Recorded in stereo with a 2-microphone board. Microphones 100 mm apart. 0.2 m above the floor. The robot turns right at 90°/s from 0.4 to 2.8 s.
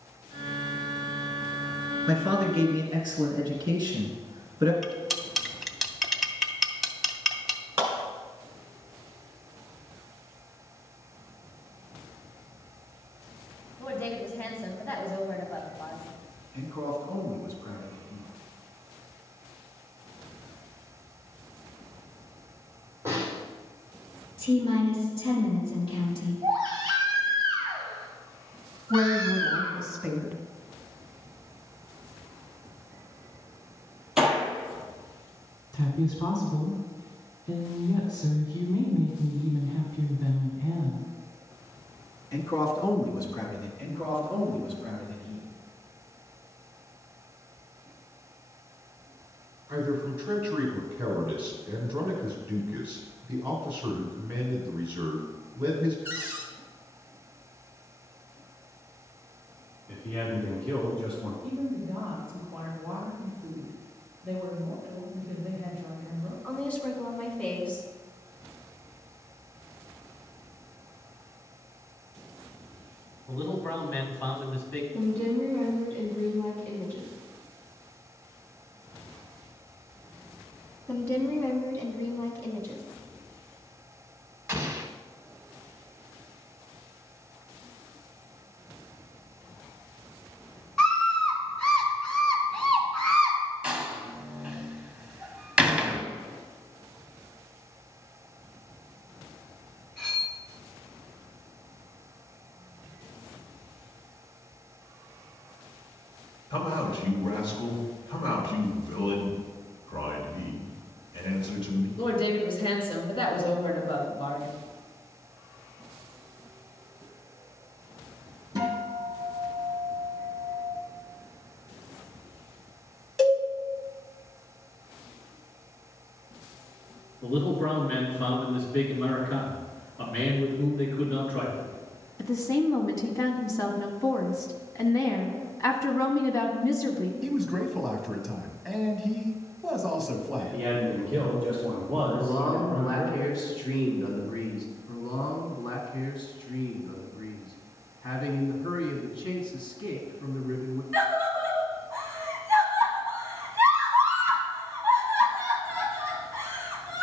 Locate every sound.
2.1 s a man speaking: 165° left, 2.5 m; by 4.7 s 125° right, 2.5 m
4.8 s cutlery clinking: centre (ahead or behind), 0.6 m
7.8 s a clap: 30° right (ahead or behind), 1.7 m
13.8 s a woman speaking: 20° left (ahead or behind), 1.1 m
16.5 s a man speaking: 25° left (ahead or behind), 2.0 m
23.1 s a snare drum: 25° right (ahead or behind), 2 m
24.4 s a woman speaking: 50° left (ahead or behind), 3.5 m
26.4 s a baby crying: 40° right (ahead or behind), 2 m
28.9 s a woman speaking: 10° right (ahead or behind), 1.2 m
34.2 s a gunshot: 5° right (ahead or behind), 1.8 m
35.7 s a woman speaking: 40° left (ahead or behind), 1.6 m
42.3 s a man speaking: 40° left (ahead or behind), 1.3 m
43.8 s a man speaking: 15° left (ahead or behind), 3.5 m
49.7 s a man speaking: 20° right (ahead or behind), 1.1 m
56.0 s a cupboard door: 20° right (ahead or behind), 1.2 m
59.9 s a man speaking: 15° left (ahead or behind), 1.9 m
61.4 s a woman speaking: 5° left (ahead or behind), 3.5 m
66.4 s a woman speaking: 15° left (ahead or behind), 1.8 m
73.3 s a man speaking: 20° left (ahead or behind), 1.3 m
74.9 s a woman speaking: 15° left (ahead or behind), 2 m
80.9 s a woman speaking: 25° left (ahead or behind), 1.2 m
84.5 s an explosion: 25° right (ahead or behind), 0.7 m
90.8 s a scream: 5° left (ahead or behind), 1.7 m
93.6 s a door slam: 10° right (ahead or behind), 0.6 m
100.0 s cutlery clinking: centre (ahead or behind), 2 m
106.5 s a man speaking: 50° left (ahead or behind), 2.5 m
112.0 s a woman speaking: 60° left (ahead or behind), 2 m
118.5 s a guitar: 40° right (ahead or behind), 2.5 m
123.2 s a cowbell: 5° left (ahead or behind), 1.2 m
127.2 s a man speaking: 20° left (ahead or behind), 3.5 m
132.2 s a woman speaking: 35° left (ahead or behind), 1.2 m
137.2 s a man speaking: centre (ahead or behind), 1.1 m
140.4 s a man speaking: 10° right (ahead or behind), 3.5 m
142.1 s a man speaking: 40° left (ahead or behind), 2.0 m
144.9 s a man speaking: 55° left (ahead or behind), 2 m
150.9 s a scream: 25° right (ahead or behind), 1.3 m